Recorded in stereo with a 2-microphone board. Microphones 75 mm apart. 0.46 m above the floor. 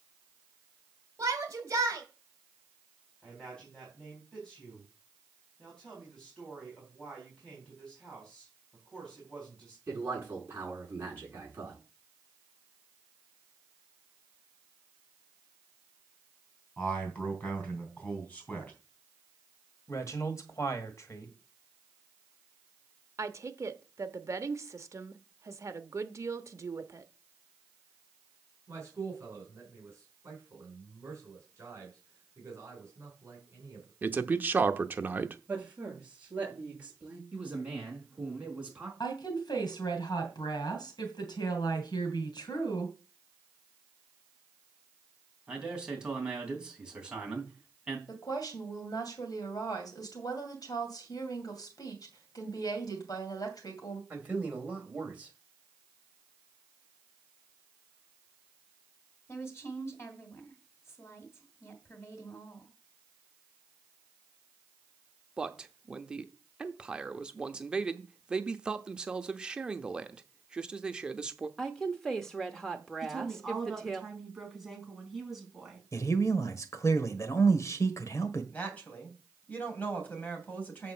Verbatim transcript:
Why won't you die? I imagine that name fits you. Now tell me the story of why you came to this house. Of course, it wasn't just the delightful power of magic, I thought. I broke out in a cold sweat. Reginald's choir treat. I take it that the betting system has had a good deal to do with it. My schoolfellows met me with spiteful and merciless jibes because I was not like any of them. It's a bit sharper tonight. But first, let me explain. He was a man whom it was possible. I can face red-hot brass if the tale I hear be true. I dare say Ptolemy did see Sir Simon, and the question will naturally arise as to whether the child's hearing of speech can be aided by an electric or... I'm feeling a lot worse. There was change everywhere, slight, yet pervading all. But when the Empire was once invaded, they bethought themselves of sharing the land, just as they share the sport. I can face red-hot brass if all the about tail... the time he broke his ankle when he was a boy. Yet he realized clearly that only she could help it. Naturally. You don't know if the Mariposa train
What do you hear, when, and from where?
1.2 s a shout: 40° right (ahead or behind), 3 m
3.2 s a man speaking: 5° left (ahead or behind), 4 m
9.9 s a man speaking: 30° right (ahead or behind), 5.5 m
16.8 s a man speaking: 15° left (ahead or behind), 3.5 m
19.9 s a man speaking: 45° left (ahead or behind), 1.7 m
23.2 s a woman speaking: 40° right (ahead or behind), 1.0 m
28.7 s a man speaking: 40° right (ahead or behind), 4 m
34.0 s a man speaking: 25° right (ahead or behind), 0.8 m
35.5 s a woman speaking: 15° right (ahead or behind), 6 m
37.3 s a man speaking: 15° right (ahead or behind), 5 m
39.0 s a woman speaking: 70° left (ahead or behind), 2.5 m
45.5 s a man speaking: 10° right (ahead or behind), 3 m
48.1 s a woman speaking: 60° left (ahead or behind), 2.5 m
54.1 s a man speaking: 20° right (ahead or behind), 2.5 m
59.3 s a woman speaking: 35° left (ahead or behind), 1.8 m
65.4 s a man speaking: 10° right (ahead or behind), 0.7 m
71.6 s a woman speaking: 5° left (ahead or behind), 0.8 m
73.0 s a woman speaking: 5° right (ahead or behind), 4 m
75.9 s a man speaking: 45° left (ahead or behind), 1.5 m
78.5 s a woman speaking: 20° left (ahead or behind), 3 m